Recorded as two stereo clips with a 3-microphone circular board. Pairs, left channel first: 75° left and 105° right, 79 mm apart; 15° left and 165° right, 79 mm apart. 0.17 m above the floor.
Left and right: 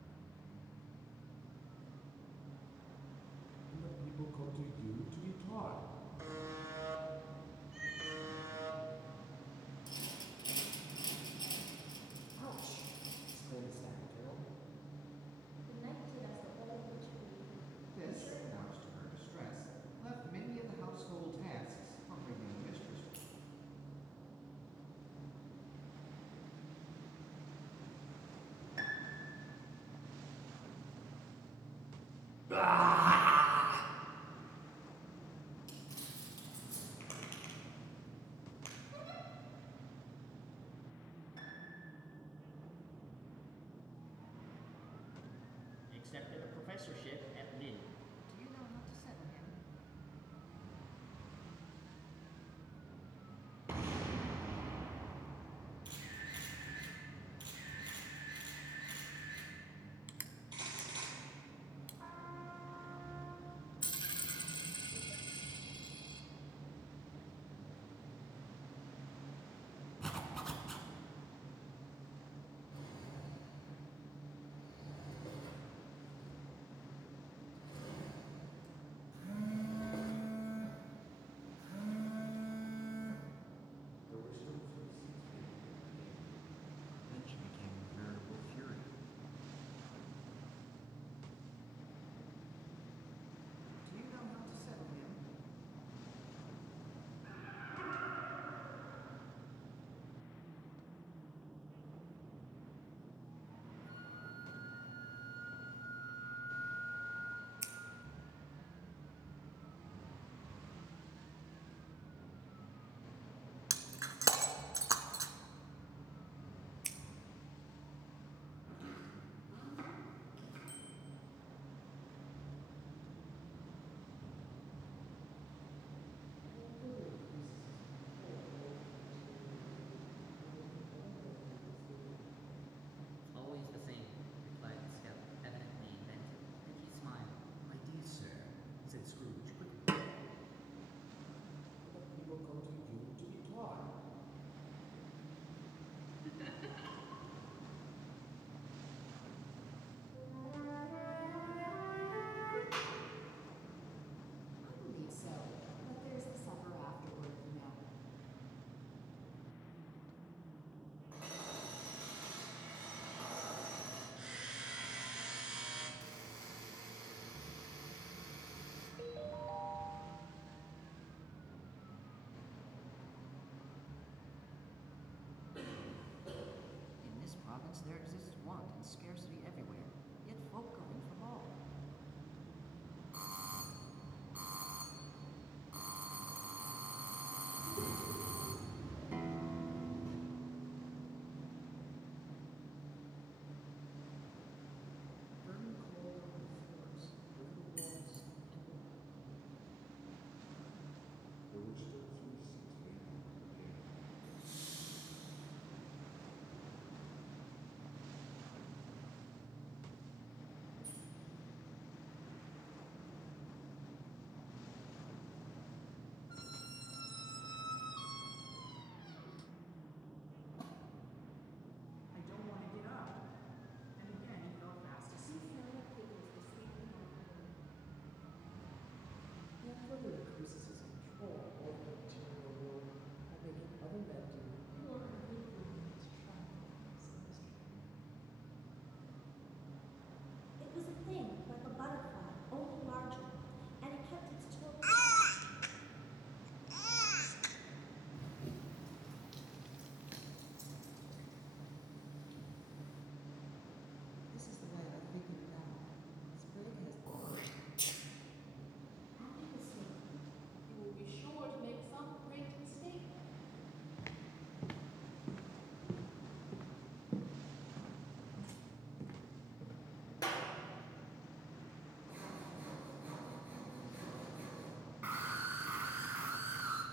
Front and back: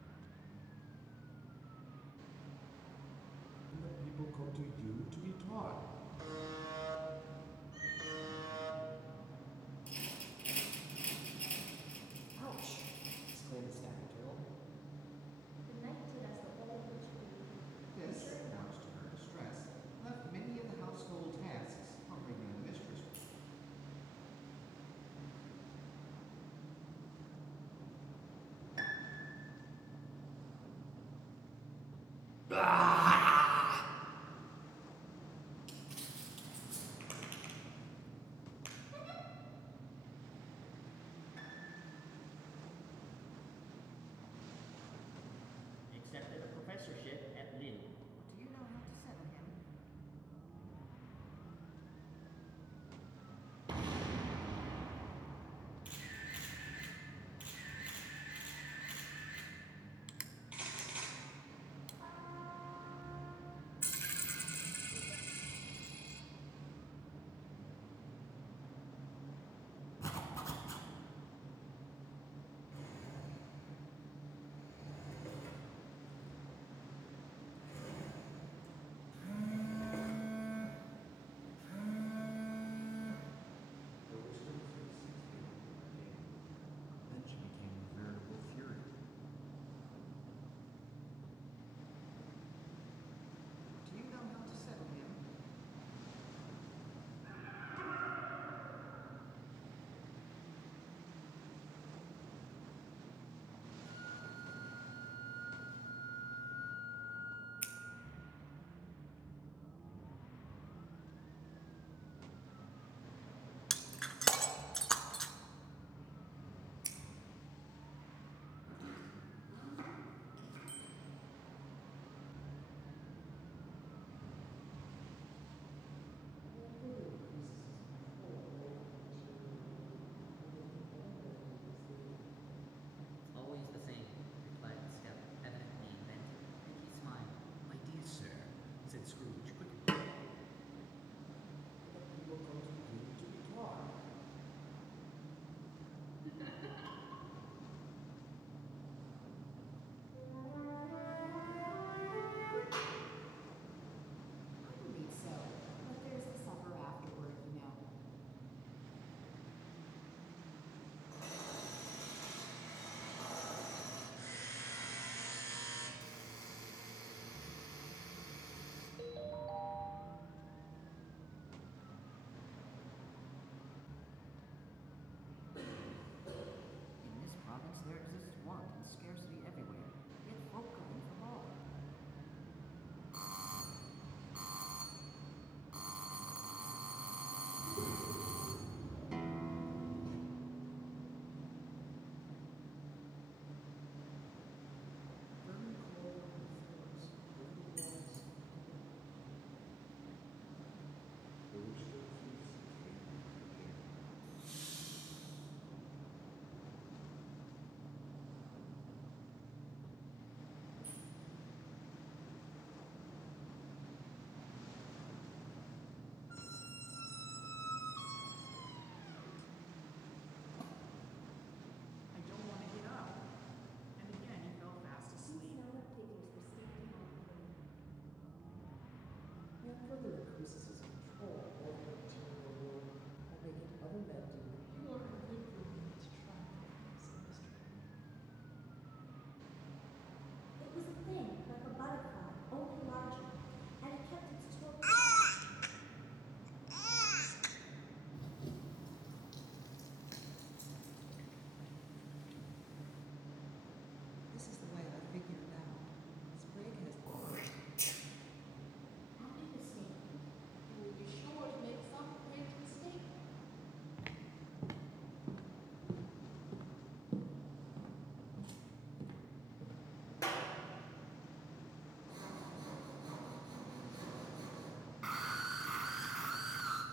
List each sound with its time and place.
3.7 s a man speaking: 110° left, 1.2 m
6.2 s a buzzer: 150° right, 1.2 m
7.7 s a cat meowing: 175° left, 0.9 m
9.9 s a rattle: 85° left, 1.2 m
12.4 s a man speaking: 100° left, 4 m
15.7 s a woman speaking: 125° right, 3 m
18.0 s a man speaking: 55° right, 1.7 m
23.1 s scissors: 150° left, 4.5 m
28.8 s a piano: 145° right, 1.5 m
32.5 s a scream: 70° right, 1.6 m
35.7 s crumpling: 110° left, 4.5 m
37.0 s tapping: 130° left, 2.5 m
38.9 s a giggle: 90° right, 5.5 m
41.4 s a piano: 70° left, 3.5 m
45.9 s a man speaking: 5° right, 1.0 m
48.2 s a man speaking: 20° left, 1.3 m
53.7 s an explosion: 160° right, 2 m
55.9 s a camera shutter: 95° right, 3 m
60.1 s crushing: 115° right, 0.6 m
62.0 s a trumpet: straight behind, 3.5 m
63.8 s a dropped coin: 75° left, 0.7 m
70.0 s a zipper: 5° right, 1.7 m
72.7 s a drawer: 65° left, 1.9 m
79.1 s a phone buzzing: 70° right, 5.5 m
84.1 s a man speaking: 140° left, 5.5 m
87.1 s a man speaking: 10° left, 1.6 m
93.8 s a man speaking: 60° right, 1.9 m
97.2 s laughter: 145° left, 1.8 m
103.8 s a flute: 145° right, 3 m
107.6 s scissors: 55° right, 0.8 m
113.7 s breaking glass: 70° right, 0.7 m
116.8 s scissors: 165° left, 0.9 m
118.7 s chopping: 175° right, 5 m
120.7 s a bicycle bell: 95° left, 2.5 m
126.5 s a woman speaking: 95° right, 3 m
133.2 s a man speaking: 45° right, 2 m
137.7 s a man speaking: 80° right, 2 m
139.9 s a snare drum: 55° right, 0.7 m
141.8 s a man speaking: 160° right, 3.5 m
146.2 s laughter: 170° left, 2.5 m
150.1 s a flute: straight ahead, 4.5 m
152.7 s a gunshot: 15° right, 5 m
154.6 s a woman speaking: 70° left, 1.4 m
161.1 s hammering: 40° right, 4 m
164.2 s hammering: 30° right, 1.8 m
166.0 s a buzzer: 40° left, 3 m
169.0 s a ringtone: 150° right, 1.6 m
175.5 s a cough: 20° right, 6 m
177.0 s a man speaking: 25° right, 1.2 m
183.1 s a doorbell: 120° right, 1.5 m
187.6 s a child speaking: 25° left, 3.5 m
189.1 s a guitar: 95° right, 1.0 m
195.4 s a woman speaking: straight behind, 1.8 m
197.8 s keys jangling: 140° left, 1.9 m
201.5 s a man speaking: 75° left, 3 m
204.2 s laughter: 95° left, 4 m
210.8 s keys jangling: 100° right, 5.5 m
216.3 s a squeak: 70° left, 0.5 m
220.6 s a splash: 40° left, 3 m
222.1 s a woman speaking: 110° left, 2.5 m
225.2 s a woman speaking: 15° left, 4 m
229.6 s a woman speaking: 40° right, 3 m
234.7 s a woman speaking: 105° left, 5 m
240.6 s a woman speaking: 15° right, 4 m
244.8 s a baby crying: 45° left, 0.5 m
248.1 s running footsteps: 15° left, 1.8 m; by 253.1 s 85° right, 3 m
254.3 s a woman speaking: 100° left, 2.5 m
257.1 s throat clearing: 65° left, 1.1 m
259.2 s a woman speaking: 60° right, 3 m
260.7 s a woman speaking: 10° left, 4.5 m
264.0 s footsteps: 125° left, 1.0 m; by 269.7 s 155° right, 3 m
270.2 s a clap: 50° left, 2.5 m
272.1 s sawing: 170° right, 2 m
275.0 s a scream: 90° right, 1.3 m